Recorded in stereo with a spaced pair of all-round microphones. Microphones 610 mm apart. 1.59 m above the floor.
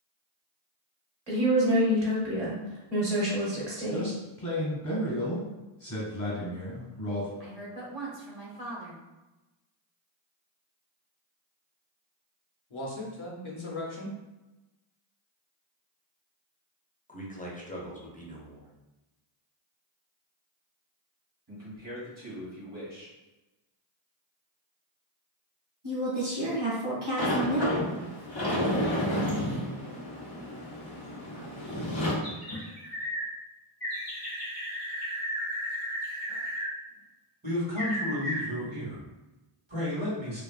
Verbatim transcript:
But here was no utopia, no socialistic state. Just plain burial, said Vladimir, rather. I heard but once from my father. Was it an insurrection? Greek-like struggles would be no more. And compare the two if you wish. You will this year have four cats on litter. We have come to relieve your ear. Pray let me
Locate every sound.
1.3 s a woman speaking: 85° right, 1.1 m
3.9 s a man speaking: 50° left (ahead or behind), 1.0 m
7.4 s a woman speaking: 80° right, 1.1 m
12.7 s a man speaking: 50° left (ahead or behind), 0.7 m
17.1 s a man speaking: 15° left (ahead or behind), 0.5 m
21.5 s a man speaking: 30° right (ahead or behind), 1.7 m
25.8 s a woman speaking: 40° right (ahead or behind), 1.5 m
27.2 s a sliding door: 50° left (ahead or behind), 0.7 m
32.2 s a bird: 40° left (ahead or behind), 1.0 m
37.4 s a man speaking: 15° right (ahead or behind), 2.0 m